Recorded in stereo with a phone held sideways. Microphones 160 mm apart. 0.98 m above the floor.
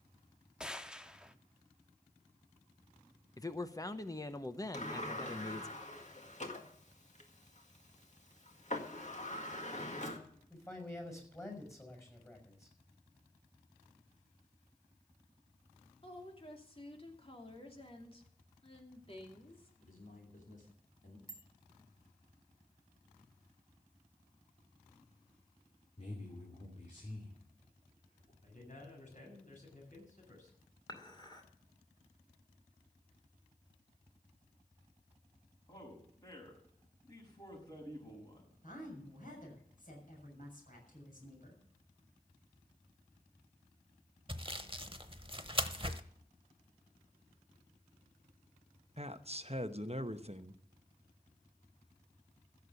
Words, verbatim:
If it were found in the animal then, after having made its... We find we have a splendid selection of records. Oh, dress suit and collars and, and things. It is my business. And maybe we won't be seen. I did not understand their significance at first. Oh, there. Lead forth that evil one. Fine weather, said every muskrat to his neighbor. Hats, heads, and everything.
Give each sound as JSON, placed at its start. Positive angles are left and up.
{"t": 0.6, "sound": "a gunshot", "side_deg": -5, "distance_m": 0.7}
{"t": 3.4, "sound": "a man speaking", "side_deg": 20, "distance_m": 0.8}
{"t": 4.7, "sound": "a sliding door", "side_deg": 50, "distance_m": 1.9}
{"t": 10.5, "sound": "a man speaking", "side_deg": 20, "distance_m": 5.5}
{"t": 16.0, "sound": "a woman speaking", "side_deg": 35, "distance_m": 2.5}
{"t": 19.8, "sound": "a man speaking", "side_deg": 55, "distance_m": 3.0}
{"t": 21.3, "sound": "a bicycle bell", "side_deg": -20, "distance_m": 4.5}
{"t": 26.0, "sound": "a man speaking", "side_deg": 50, "distance_m": 2.5}
{"t": 28.4, "sound": "a man speaking", "side_deg": 55, "distance_m": 6.5}
{"t": 30.9, "sound": "dishes clattering", "side_deg": 25, "distance_m": 2.0}
{"t": 35.7, "sound": "a man speaking", "side_deg": 25, "distance_m": 6.0}
{"t": 38.6, "sound": "a woman speaking", "side_deg": 60, "distance_m": 7.0}
{"t": 44.3, "sound": "sawing", "side_deg": -35, "distance_m": 0.9}
{"t": 49.0, "sound": "a man speaking", "side_deg": -40, "distance_m": 0.9}